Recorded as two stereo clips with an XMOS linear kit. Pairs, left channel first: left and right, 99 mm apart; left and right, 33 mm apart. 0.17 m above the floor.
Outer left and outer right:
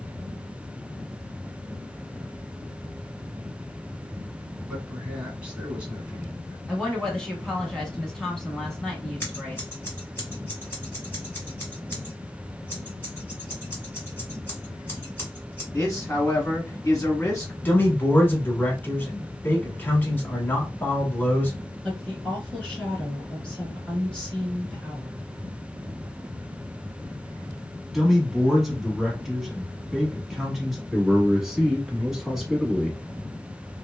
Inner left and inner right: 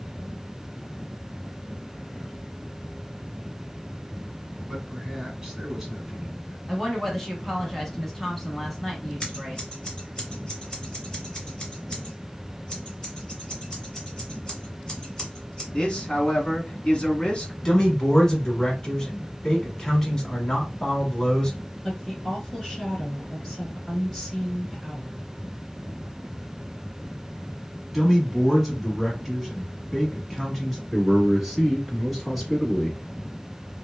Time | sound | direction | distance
4.7 | a man speaking | 15° right (ahead or behind) | 1.4 m
6.7 | a woman speaking | 5° left (ahead or behind) | 1.0 m
9.2 | scissors | 25° left (ahead or behind) | 1.5 m
15.7 | a man speaking | 25° left (ahead or behind) | 1.9 m
17.6 | a man speaking | 20° left (ahead or behind) | 1.1 m
21.8 | a woman speaking | 10° left (ahead or behind) | 1.5 m
27.9 | a man speaking | centre (ahead or behind) | 1.2 m
30.9 | a man speaking | 5° right (ahead or behind) | 1.2 m